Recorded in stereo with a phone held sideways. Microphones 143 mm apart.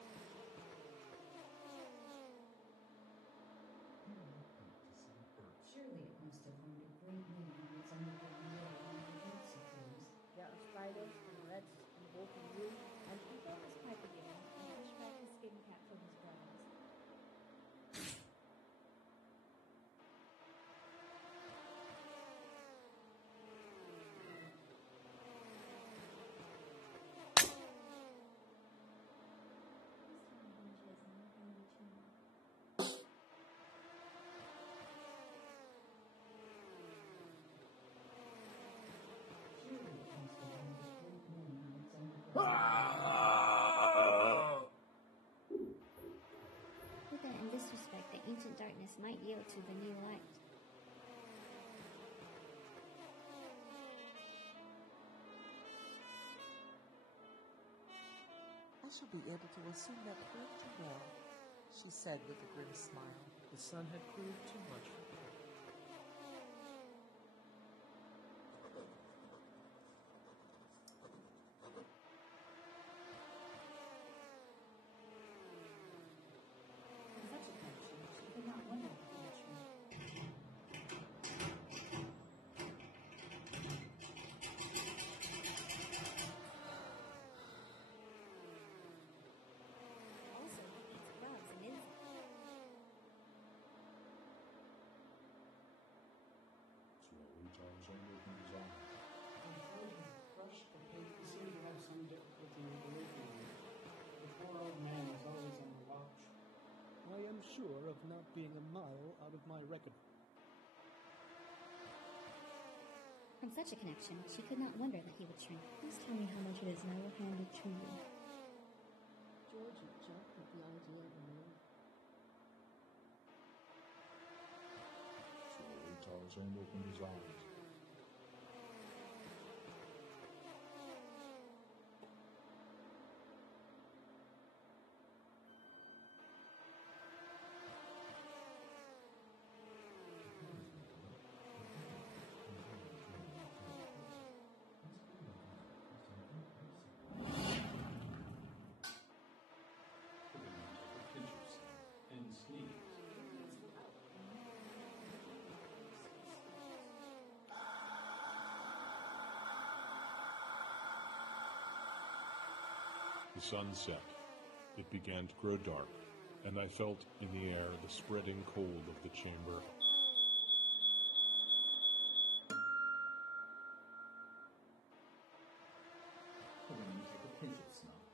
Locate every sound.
4.0 s a man speaking: 20° right (ahead or behind), 5.5 m
5.6 s a woman speaking: 80° right, 4.5 m
10.3 s a woman speaking: 25° left (ahead or behind), 1.3 m
13.3 s a woman speaking: 55° right (ahead or behind), 1.9 m
17.9 s tearing paper: centre (ahead or behind), 5 m
24.1 s a cat meowing: 30° right (ahead or behind), 7 m
27.4 s breaking glass: 5° left (ahead or behind), 1.0 m
30.1 s a woman speaking: 5° right (ahead or behind), 4 m
32.8 s a snare drum: 35° right (ahead or behind), 0.6 m
39.5 s a woman speaking: 20° right (ahead or behind), 5 m
42.4 s a scream: 40° left (ahead or behind), 0.6 m
45.5 s scissors: 35° left (ahead or behind), 5.5 m
47.1 s a woman speaking: 75° left (ahead or behind), 0.9 m
53.7 s a trumpet: 55° right (ahead or behind), 2 m
58.8 s a woman speaking: 30° right (ahead or behind), 0.8 m
63.5 s a woman speaking: 5° right (ahead or behind), 0.8 m
68.5 s writing: 35° left (ahead or behind), 2.0 m
70.9 s cutlery clinking: 25° left (ahead or behind), 1.0 m
77.2 s a woman speaking: 15° right (ahead or behind), 3 m
79.9 s a rattle: 80° right, 4 m
86.4 s breathing: 35° right (ahead or behind), 8.5 m
90.3 s a woman speaking: 75° left (ahead or behind), 1.0 m
97.0 s a man speaking: 60° left (ahead or behind), 2 m
99.4 s a woman speaking: 45° right (ahead or behind), 5 m
101.2 s a man speaking: 60° right (ahead or behind), 3.5 m
107.0 s a man speaking: 50° right (ahead or behind), 0.5 m
113.4 s a woman speaking: 80° left, 0.6 m
115.8 s a woman speaking: 70° left (ahead or behind), 0.9 m
119.5 s a woman speaking: 35° right (ahead or behind), 1.1 m
125.5 s a man speaking: 45° right (ahead or behind), 1.6 m
132.0 s a splash: 70° right (ahead or behind), 2 m
135.5 s a flute: 65° right (ahead or behind), 1.7 m
140.2 s a man speaking: 35° left (ahead or behind), 7 m
147.0 s a whoosh: 40° left (ahead or behind), 3.5 m
148.8 s dishes clattering: 35° right (ahead or behind), 6 m
150.3 s a man speaking: 5° left (ahead or behind), 4 m
153.1 s a woman speaking: 25° right (ahead or behind), 4 m
157.5 s breathing: 35° right (ahead or behind), 1.0 m
163.3 s a man speaking: 55° right (ahead or behind), 0.5 m
169.8 s a fire alarm: 35° right (ahead or behind), 1.1 m
172.5 s a guitar: 25° right (ahead or behind), 0.7 m
176.7 s a man speaking: 20° left (ahead or behind), 1.5 m